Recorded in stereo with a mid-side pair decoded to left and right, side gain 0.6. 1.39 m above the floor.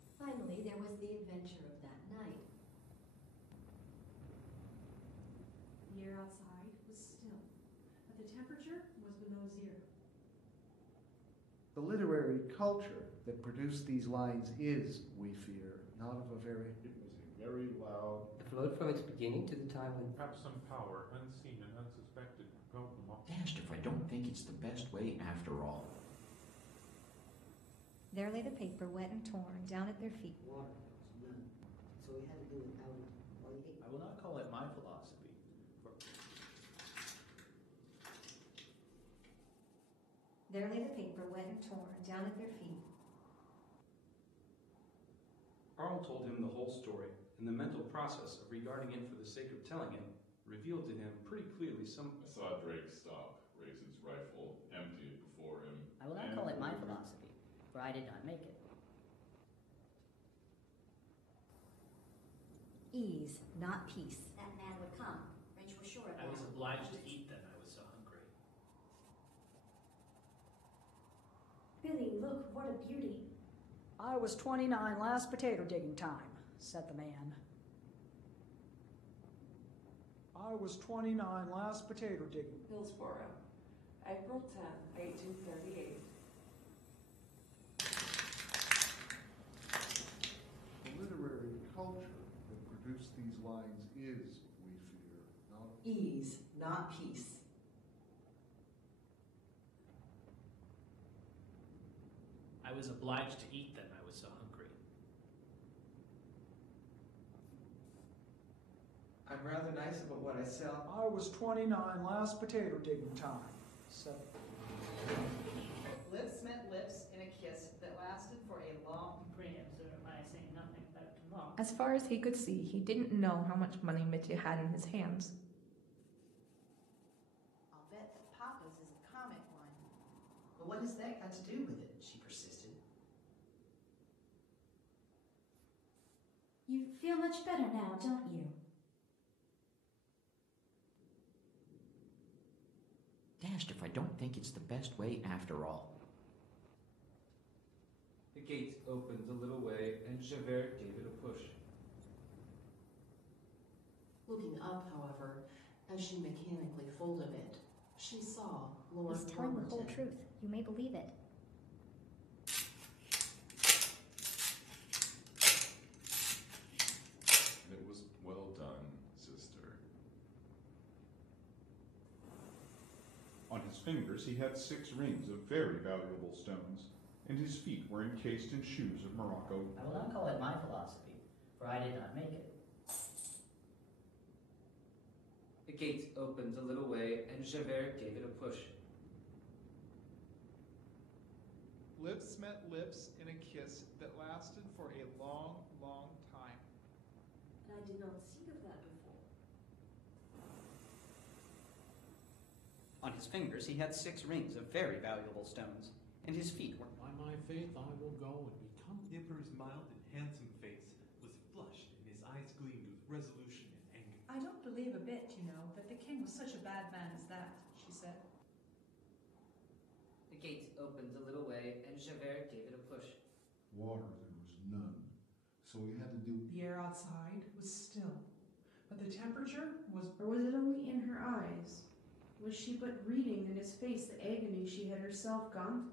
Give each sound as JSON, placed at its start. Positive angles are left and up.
{"t": 0.2, "sound": "a woman speaking", "azimuth_deg": 65, "distance_m": 1.1}
{"t": 5.9, "sound": "a woman speaking", "azimuth_deg": 60, "distance_m": 1.9}
{"t": 11.8, "sound": "a man speaking", "azimuth_deg": -15, "distance_m": 0.9}
{"t": 16.8, "sound": "a man speaking", "azimuth_deg": -15, "distance_m": 0.9}
{"t": 18.4, "sound": "a man speaking", "azimuth_deg": 55, "distance_m": 0.9}
{"t": 20.2, "sound": "a man speaking", "azimuth_deg": -55, "distance_m": 0.6}
{"t": 23.3, "sound": "a man speaking", "azimuth_deg": 25, "distance_m": 1.2}
{"t": 28.1, "sound": "a woman speaking", "azimuth_deg": -20, "distance_m": 0.6}
{"t": 30.4, "sound": "a man speaking", "azimuth_deg": 45, "distance_m": 1.6}
{"t": 33.8, "sound": "a man speaking", "azimuth_deg": 50, "distance_m": 0.8}
{"t": 36.0, "sound": "crumpling", "azimuth_deg": 50, "distance_m": 2.5}
{"t": 40.5, "sound": "a woman speaking", "azimuth_deg": 40, "distance_m": 1.7}
{"t": 45.8, "sound": "a man speaking", "azimuth_deg": 40, "distance_m": 1.3}
{"t": 52.2, "sound": "a man speaking", "azimuth_deg": 45, "distance_m": 1.9}
{"t": 56.0, "sound": "a man speaking", "azimuth_deg": 45, "distance_m": 0.6}
{"t": 62.9, "sound": "a woman speaking", "azimuth_deg": -15, "distance_m": 0.5}
{"t": 64.4, "sound": "a woman speaking", "azimuth_deg": 40, "distance_m": 2.0}
{"t": 66.2, "sound": "a man speaking", "azimuth_deg": 40, "distance_m": 2.0}
{"t": 71.8, "sound": "a woman speaking", "azimuth_deg": 35, "distance_m": 2.5}
{"t": 74.0, "sound": "a woman speaking", "azimuth_deg": 25, "distance_m": 0.5}
{"t": 80.3, "sound": "a woman speaking", "azimuth_deg": -20, "distance_m": 0.6}
{"t": 82.7, "sound": "a woman speaking", "azimuth_deg": 55, "distance_m": 2.0}
{"t": 87.8, "sound": "crumpling", "azimuth_deg": -20, "distance_m": 0.7}
{"t": 90.8, "sound": "a man speaking", "azimuth_deg": -15, "distance_m": 0.9}
{"t": 95.8, "sound": "a woman speaking", "azimuth_deg": 40, "distance_m": 1.8}
{"t": 102.6, "sound": "a man speaking", "azimuth_deg": -55, "distance_m": 0.8}
{"t": 109.3, "sound": "a woman speaking", "azimuth_deg": 50, "distance_m": 2.0}
{"t": 110.9, "sound": "a woman speaking", "azimuth_deg": -55, "distance_m": 0.8}
{"t": 114.3, "sound": "a sliding door", "azimuth_deg": -45, "distance_m": 0.7}
{"t": 116.1, "sound": "a woman speaking", "azimuth_deg": 55, "distance_m": 1.6}
{"t": 119.2, "sound": "a woman speaking", "azimuth_deg": 30, "distance_m": 2.5}
{"t": 121.6, "sound": "a woman speaking", "azimuth_deg": -55, "distance_m": 0.5}
{"t": 127.7, "sound": "a woman speaking", "azimuth_deg": 60, "distance_m": 1.0}
{"t": 130.6, "sound": "a man speaking", "azimuth_deg": 50, "distance_m": 2.5}
{"t": 136.7, "sound": "a woman speaking", "azimuth_deg": 50, "distance_m": 0.7}
{"t": 143.4, "sound": "a man speaking", "azimuth_deg": -20, "distance_m": 0.5}
{"t": 148.3, "sound": "a man speaking", "azimuth_deg": -55, "distance_m": 0.8}
{"t": 154.3, "sound": "a woman speaking", "azimuth_deg": 35, "distance_m": 1.9}
{"t": 159.1, "sound": "a woman speaking", "azimuth_deg": 5, "distance_m": 0.7}
{"t": 162.5, "sound": "a camera shutter", "azimuth_deg": -5, "distance_m": 0.7}
{"t": 167.6, "sound": "a man speaking", "azimuth_deg": 0, "distance_m": 1.1}
{"t": 173.5, "sound": "a man speaking", "azimuth_deg": -55, "distance_m": 0.5}
{"t": 179.8, "sound": "a man speaking", "azimuth_deg": 25, "distance_m": 2.5}
{"t": 182.9, "sound": "a dropped coin", "azimuth_deg": 15, "distance_m": 2.0}
{"t": 185.7, "sound": "a man speaking", "azimuth_deg": 25, "distance_m": 1.5}
{"t": 192.0, "sound": "a woman speaking", "azimuth_deg": -60, "distance_m": 0.6}
{"t": 197.6, "sound": "a woman speaking", "azimuth_deg": 30, "distance_m": 2.5}
{"t": 203.0, "sound": "a man speaking", "azimuth_deg": 70, "distance_m": 0.5}
{"t": 206.9, "sound": "a man speaking", "azimuth_deg": -50, "distance_m": 0.8}
{"t": 209.1, "sound": "a man speaking", "azimuth_deg": 40, "distance_m": 0.8}
{"t": 214.3, "sound": "a woman speaking", "azimuth_deg": 0, "distance_m": 1.7}
{"t": 220.3, "sound": "a man speaking", "azimuth_deg": 30, "distance_m": 1.4}
{"t": 223.7, "sound": "a man speaking", "azimuth_deg": 0, "distance_m": 1.6}
{"t": 226.5, "sound": "a woman speaking", "azimuth_deg": -20, "distance_m": 1.3}
{"t": 230.2, "sound": "a woman speaking", "azimuth_deg": 20, "distance_m": 1.2}